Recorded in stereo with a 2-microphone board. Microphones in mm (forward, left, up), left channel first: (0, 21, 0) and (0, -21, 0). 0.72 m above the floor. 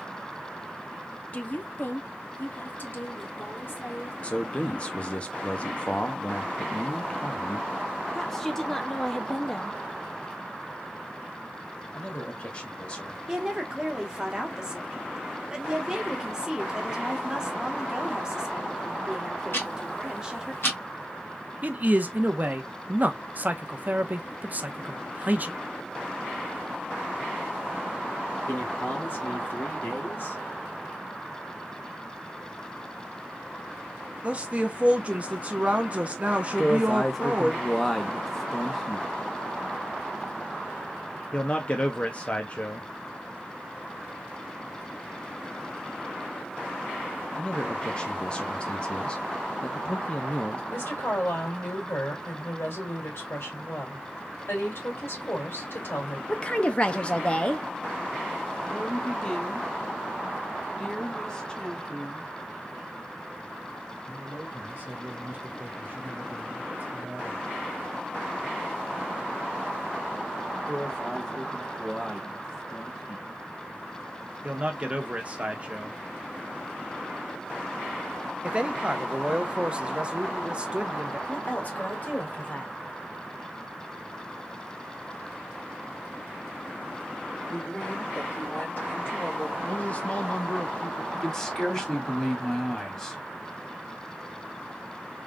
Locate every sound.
1.3 s a woman speaking: 35° left (ahead or behind), 0.5 m; by 4.1 s 55° left (ahead or behind), 1.7 m
4.2 s a man speaking: 30° left (ahead or behind), 0.8 m
8.1 s a woman speaking: 10° left (ahead or behind), 0.6 m
11.9 s a man speaking: 30° left (ahead or behind), 1.6 m
13.3 s a woman speaking: 15° right (ahead or behind), 1.5 m
19.5 s ticking: 65° left (ahead or behind), 2.5 m
21.6 s a man speaking: 40° right (ahead or behind), 0.7 m
28.5 s a man speaking: 55° left (ahead or behind), 2.5 m
34.2 s a woman speaking: 30° right (ahead or behind), 0.6 m
36.6 s a man speaking: 10° left (ahead or behind), 0.6 m
41.3 s a man speaking: 30° left (ahead or behind), 0.6 m
47.4 s a man speaking: 25° left (ahead or behind), 0.6 m
50.7 s a woman speaking: 65° left (ahead or behind), 2.5 m
56.3 s a woman speaking: 30° left (ahead or behind), 0.5 m
58.7 s a woman speaking: 25° left (ahead or behind), 1.5 m
64.0 s a man speaking: 45° right (ahead or behind), 1.3 m
70.7 s a man speaking: 5° left (ahead or behind), 1.2 m
74.4 s a man speaking: 30° right (ahead or behind), 1.0 m
78.4 s a man speaking: 25° right (ahead or behind), 0.6 m
81.3 s a woman speaking: 40° left (ahead or behind), 1.9 m
87.5 s a woman speaking: 45° left (ahead or behind), 1.4 m
89.6 s a man speaking: 35° left (ahead or behind), 0.6 m
91.1 s a man speaking: 15° left (ahead or behind), 1.6 m